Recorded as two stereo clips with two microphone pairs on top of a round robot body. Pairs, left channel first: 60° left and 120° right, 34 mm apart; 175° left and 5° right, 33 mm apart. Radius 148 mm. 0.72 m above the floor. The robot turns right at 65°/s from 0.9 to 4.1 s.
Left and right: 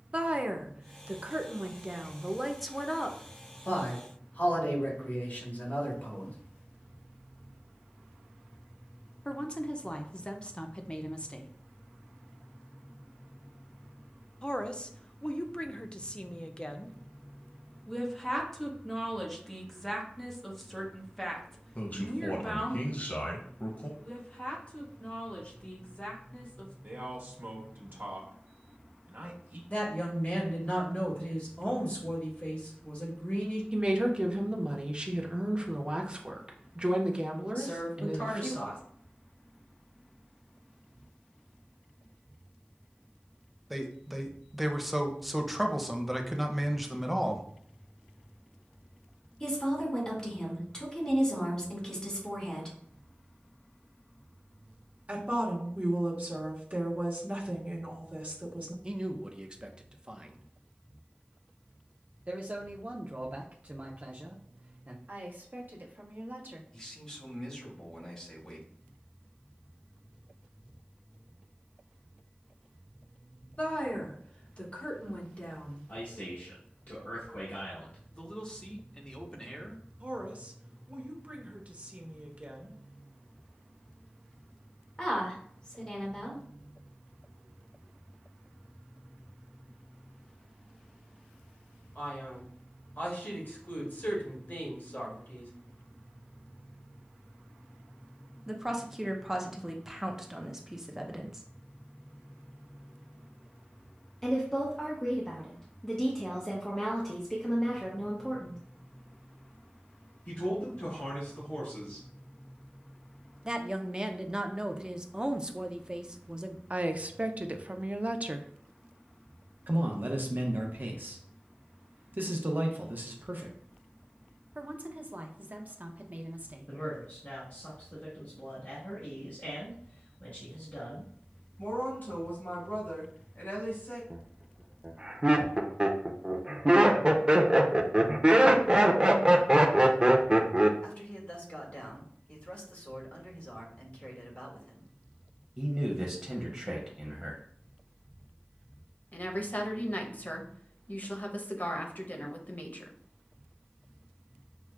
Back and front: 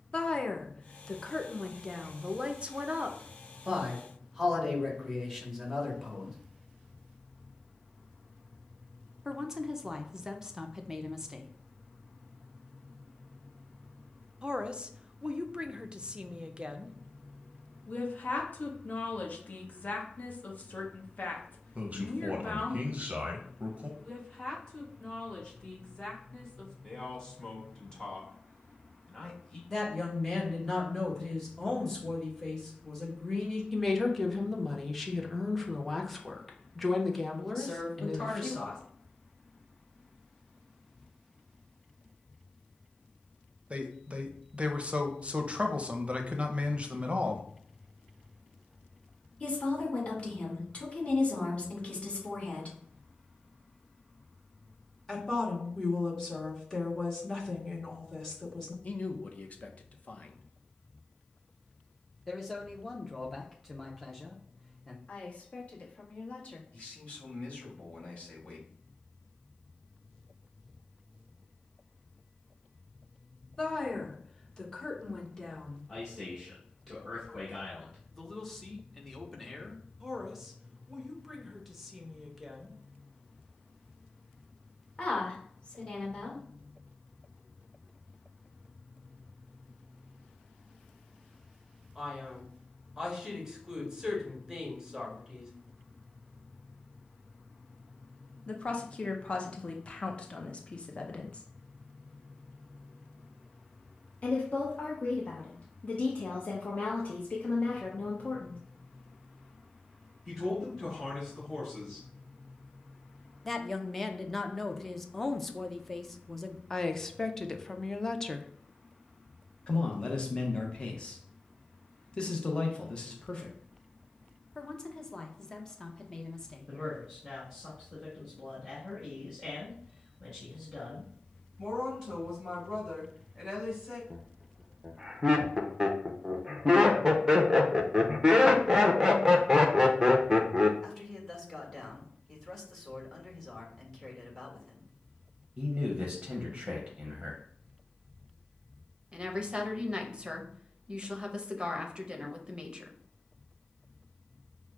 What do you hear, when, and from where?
0.1 s a woman speaking: 145° right, 0.7 m; by 3.2 s 5° left, 0.7 m
3.6 s a man speaking: 60° left, 1.5 m; by 6.4 s 90° left, 1.5 m
9.2 s a woman speaking: 55° left, 0.6 m
14.4 s a woman speaking: 25° left, 0.5 m
17.9 s a woman speaking: 145° left, 1.0 m
21.8 s a man speaking: 25° left, 0.7 m
24.0 s a woman speaking: 115° left, 1.7 m
26.8 s a man speaking: 120° right, 1.3 m
29.7 s a woman speaking: 100° left, 1.5 m
33.7 s a woman speaking: 100° right, 0.9 m
37.5 s a woman speaking: 100° left, 1.9 m
43.7 s a man speaking: 35° right, 0.7 m
49.4 s a woman speaking: 130° left, 1.9 m
55.1 s a woman speaking: 115° right, 1.1 m
58.8 s a man speaking: 175° right, 0.7 m
62.3 s a man speaking: 95° right, 0.6 m
65.1 s a woman speaking: 140° right, 1.1 m
66.7 s a man speaking: 135° left, 1.5 m
73.6 s a woman speaking: 110° left, 1.9 m
75.9 s a man speaking: 100° left, 1.2 m
78.1 s a man speaking: 105° left, 1.1 m
80.0 s a woman speaking: 85° right, 0.9 m
85.0 s a woman speaking: 125° left, 1.7 m
92.0 s a man speaking: 70° left, 2.0 m
98.5 s a woman speaking: 170° left, 0.7 m
104.2 s a woman speaking: 140° left, 0.8 m
110.2 s a man speaking: 80° left, 2 m
113.5 s a woman speaking: 110° right, 0.5 m
116.7 s a woman speaking: 115° right, 0.5 m
119.7 s a man speaking: 125° right, 0.8 m
124.5 s a woman speaking: 115° right, 0.8 m
126.7 s a man speaking: 95° left, 1.7 m
131.6 s a woman speaking: 95° left, 2 m
134.1 s laughter: 65° right, 0.6 m
140.8 s a man speaking: 100° left, 1.7 m
145.6 s a man speaking: 50° right, 0.7 m
149.1 s a woman speaking: 50° left, 0.8 m